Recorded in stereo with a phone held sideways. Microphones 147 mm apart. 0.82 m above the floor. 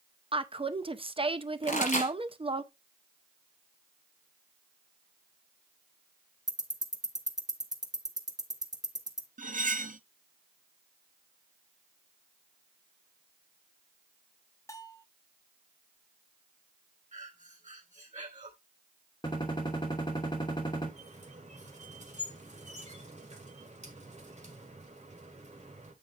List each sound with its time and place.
0.3 s a woman speaking: 40° right (ahead or behind), 0.6 m
1.6 s a pop: 50° left (ahead or behind), 3.5 m
6.5 s ticking: 25° right (ahead or behind), 1.4 m
9.4 s cutlery clinking: 60° right (ahead or behind), 0.6 m
14.7 s a bell: 20° left (ahead or behind), 1.1 m
17.1 s breathing: 55° right (ahead or behind), 2.5 m
19.2 s a gunshot: 30° left (ahead or behind), 2.5 m
20.9 s a squeak: 50° right (ahead or behind), 1.5 m